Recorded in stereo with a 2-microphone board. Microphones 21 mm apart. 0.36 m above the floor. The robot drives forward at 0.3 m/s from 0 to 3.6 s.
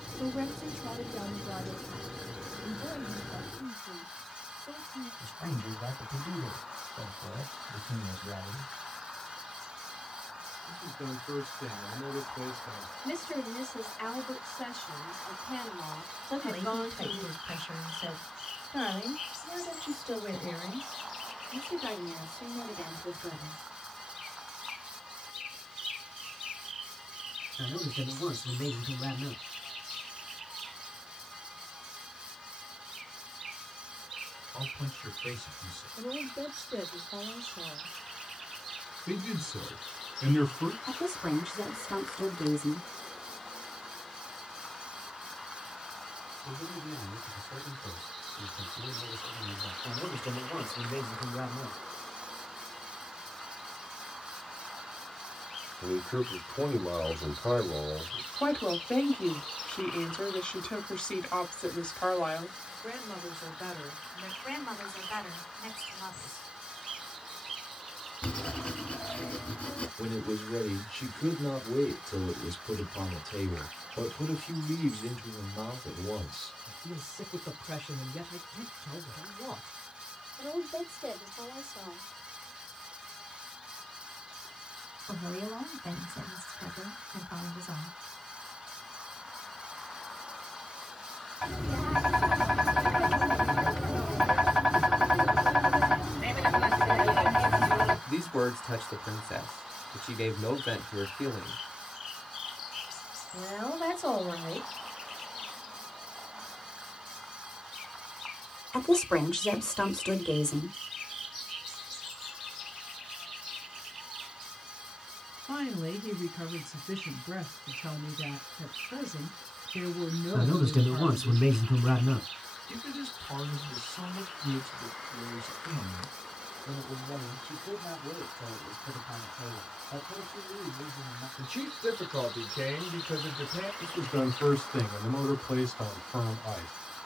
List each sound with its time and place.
0.2 s a woman speaking: 15° right (ahead or behind), 0.8 m; by 5.1 s 5° right (ahead or behind), 1.5 m
5.2 s a man speaking: 5° right (ahead or behind), 2 m
10.7 s a man speaking: 30° left (ahead or behind), 1.4 m
13.0 s a woman speaking: 35° left (ahead or behind), 1.3 m
16.3 s a woman speaking: centre (ahead or behind), 2 m
21.5 s a woman speaking: 40° left (ahead or behind), 1.5 m
27.6 s a man speaking: 40° left (ahead or behind), 1.5 m
34.5 s a man speaking: 10° left (ahead or behind), 2.5 m
36.0 s a woman speaking: 20° left (ahead or behind), 1.2 m
39.1 s a man speaking: 20° right (ahead or behind), 1.3 m
40.9 s a woman speaking: 10° right (ahead or behind), 1.5 m
46.4 s a man speaking: 15° left (ahead or behind), 2 m
49.8 s a man speaking: 10° right (ahead or behind), 1.5 m
55.8 s a man speaking: 10° left (ahead or behind), 1.4 m
58.3 s a woman speaking: 35° left (ahead or behind), 1.1 m
62.8 s a woman speaking: 20° right (ahead or behind), 0.9 m
64.4 s a woman speaking: 10° left (ahead or behind), 2.5 m
68.2 s writing: 65° left (ahead or behind), 0.8 m
70.0 s a man speaking: 10° left (ahead or behind), 1.9 m
76.7 s a man speaking: 30° right (ahead or behind), 0.9 m
80.4 s a woman speaking: 10° left (ahead or behind), 1.1 m
85.1 s a woman speaking: 5° left (ahead or behind), 2 m
91.4 s tapping: 15° right (ahead or behind), 1.5 m
98.1 s a man speaking: 20° left (ahead or behind), 0.8 m
103.3 s a woman speaking: 30° left (ahead or behind), 1.6 m
108.7 s a woman speaking: 20° left (ahead or behind), 1.0 m
115.5 s a woman speaking: 15° right (ahead or behind), 1.0 m
120.3 s a man speaking: 20° right (ahead or behind), 0.9 m
122.7 s a man speaking: centre (ahead or behind), 2.5 m
126.7 s a man speaking: 25° left (ahead or behind), 1.8 m
131.4 s a man speaking: 30° right (ahead or behind), 1.0 m
133.8 s a man speaking: 35° left (ahead or behind), 1.2 m